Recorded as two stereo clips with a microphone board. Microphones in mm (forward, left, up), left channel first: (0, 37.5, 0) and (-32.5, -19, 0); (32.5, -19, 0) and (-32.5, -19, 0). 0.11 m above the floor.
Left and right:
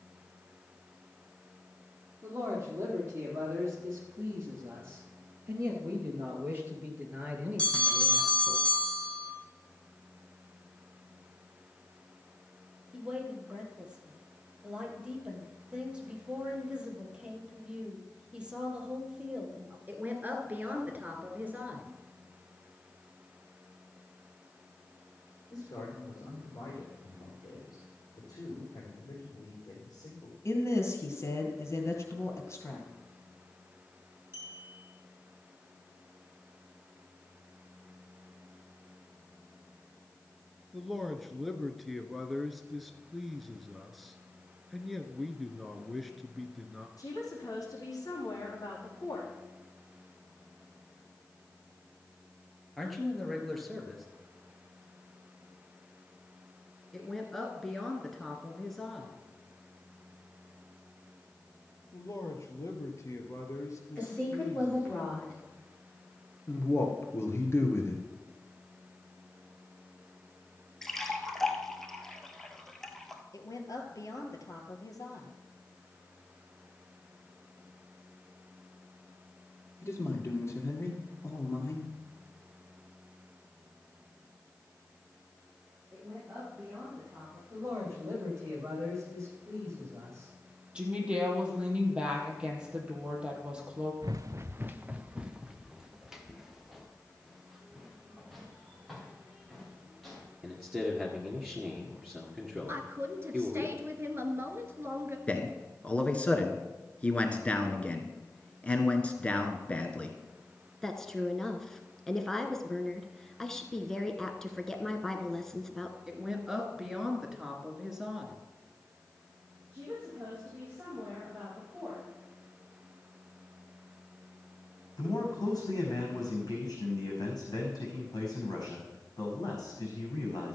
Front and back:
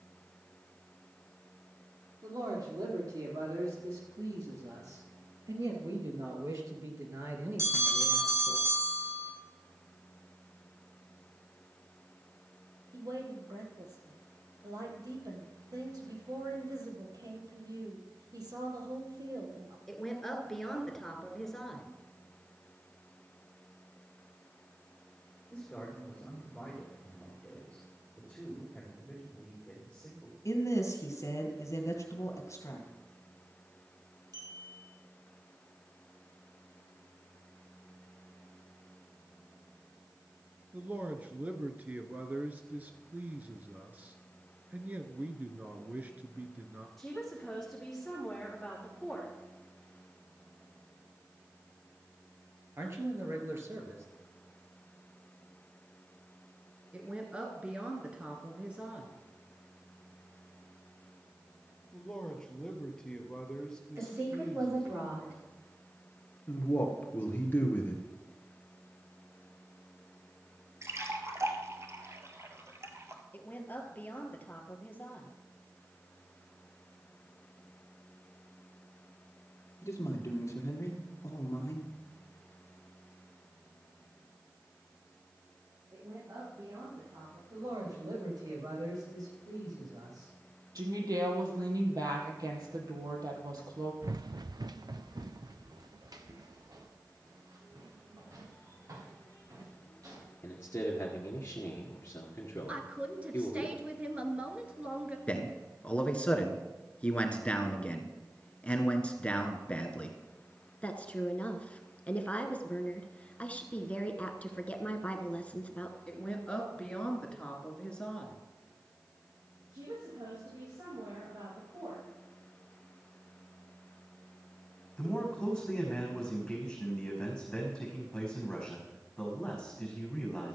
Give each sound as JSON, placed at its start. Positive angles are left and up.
{"t": 2.2, "sound": "a man speaking", "azimuth_deg": -170, "distance_m": 4.5}
{"t": 7.6, "sound": "a bell", "azimuth_deg": 135, "distance_m": 3.0}
{"t": 12.9, "sound": "a woman speaking", "azimuth_deg": 170, "distance_m": 2.5}
{"t": 19.9, "sound": "a woman speaking", "azimuth_deg": -80, "distance_m": 1.9}
{"t": 25.5, "sound": "a man speaking", "azimuth_deg": 80, "distance_m": 4.5}
{"t": 30.4, "sound": "a woman speaking", "azimuth_deg": 25, "distance_m": 2.5}
{"t": 34.3, "sound": "a clink", "azimuth_deg": -175, "distance_m": 3.0}
{"t": 40.7, "sound": "a man speaking", "azimuth_deg": 150, "distance_m": 1.2}
{"t": 47.0, "sound": "a woman speaking", "azimuth_deg": 90, "distance_m": 4.5}
{"t": 52.8, "sound": "a man speaking", "azimuth_deg": 150, "distance_m": 2.0}
{"t": 56.9, "sound": "a woman speaking", "azimuth_deg": 140, "distance_m": 1.4}
{"t": 61.9, "sound": "a man speaking", "azimuth_deg": 80, "distance_m": 1.9}
{"t": 64.0, "sound": "a woman speaking", "azimuth_deg": 135, "distance_m": 7.0}
{"t": 66.5, "sound": "a man speaking", "azimuth_deg": 45, "distance_m": 1.7}
{"t": 70.8, "sound": "a splash", "azimuth_deg": 145, "distance_m": 1.2}
{"t": 73.3, "sound": "a woman speaking", "azimuth_deg": 60, "distance_m": 1.9}
{"t": 79.8, "sound": "a man speaking", "azimuth_deg": 30, "distance_m": 2.5}
{"t": 85.9, "sound": "a woman speaking", "azimuth_deg": 170, "distance_m": 4.0}
{"t": 87.5, "sound": "a man speaking", "azimuth_deg": -170, "distance_m": 7.0}
{"t": 90.8, "sound": "a woman speaking", "azimuth_deg": 165, "distance_m": 3.0}
{"t": 94.0, "sound": "running footsteps", "azimuth_deg": -145, "distance_m": 0.5}
{"t": 100.4, "sound": "a man speaking", "azimuth_deg": -35, "distance_m": 1.8}
{"t": 102.7, "sound": "a woman speaking", "azimuth_deg": -125, "distance_m": 1.4}
{"t": 105.3, "sound": "a man speaking", "azimuth_deg": 35, "distance_m": 1.3}
{"t": 110.8, "sound": "a woman speaking", "azimuth_deg": -10, "distance_m": 1.1}
{"t": 116.1, "sound": "a woman speaking", "azimuth_deg": -50, "distance_m": 1.8}
{"t": 119.7, "sound": "a woman speaking", "azimuth_deg": 175, "distance_m": 5.0}
{"t": 125.0, "sound": "a man speaking", "azimuth_deg": 80, "distance_m": 5.5}